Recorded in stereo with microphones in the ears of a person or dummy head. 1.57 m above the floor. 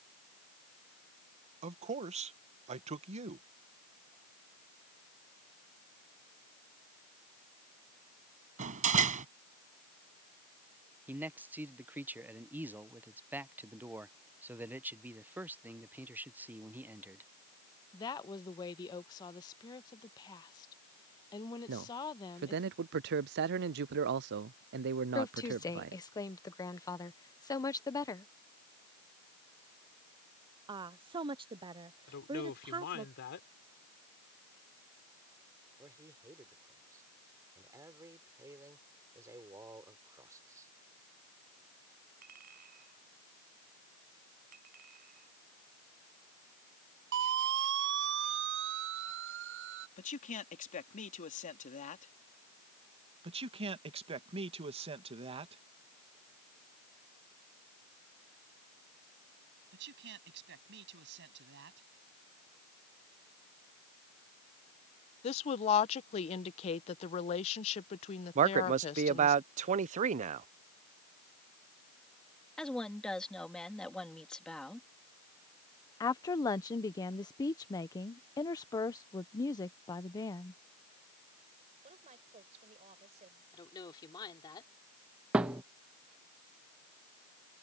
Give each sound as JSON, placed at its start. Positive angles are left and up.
{"t": 1.6, "sound": "a man speaking", "side_deg": -30}
{"t": 8.6, "sound": "a door slam", "side_deg": -35}
{"t": 11.1, "sound": "a man speaking", "side_deg": -10}
{"t": 17.9, "sound": "a woman speaking", "side_deg": 20}
{"t": 21.7, "sound": "a man speaking", "side_deg": -55}
{"t": 25.1, "sound": "a woman speaking", "side_deg": 25}
{"t": 30.7, "sound": "a woman speaking", "side_deg": -20}
{"t": 32.1, "sound": "a woman speaking", "side_deg": 60}
{"t": 35.8, "sound": "a man speaking", "side_deg": -20}
{"t": 42.2, "sound": "a clink", "side_deg": -45}
{"t": 47.1, "sound": "a siren", "side_deg": -65}
{"t": 50.0, "sound": "a man speaking", "side_deg": 45}
{"t": 53.2, "sound": "a man speaking", "side_deg": -25}
{"t": 59.7, "sound": "a man speaking", "side_deg": -60}
{"t": 65.2, "sound": "a woman speaking", "side_deg": 35}
{"t": 68.3, "sound": "a man speaking", "side_deg": -35}
{"t": 72.6, "sound": "a woman speaking", "side_deg": 5}
{"t": 76.0, "sound": "a woman speaking", "side_deg": 25}
{"t": 81.8, "sound": "a woman speaking", "side_deg": -40}
{"t": 83.5, "sound": "a woman speaking", "side_deg": 20}
{"t": 85.3, "sound": "a thud", "side_deg": -10}